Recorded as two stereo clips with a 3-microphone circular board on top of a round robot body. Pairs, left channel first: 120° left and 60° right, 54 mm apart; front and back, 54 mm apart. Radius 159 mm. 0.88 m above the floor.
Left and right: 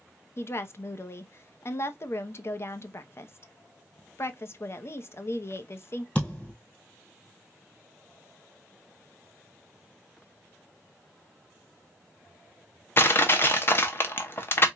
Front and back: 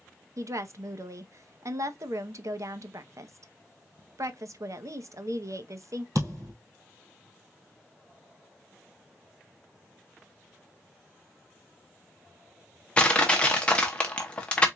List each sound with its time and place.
0.4 s a woman speaking: 160° left, 0.9 m
6.2 s a thud: 170° right, 1.7 m
13.0 s crushing: 70° left, 0.6 m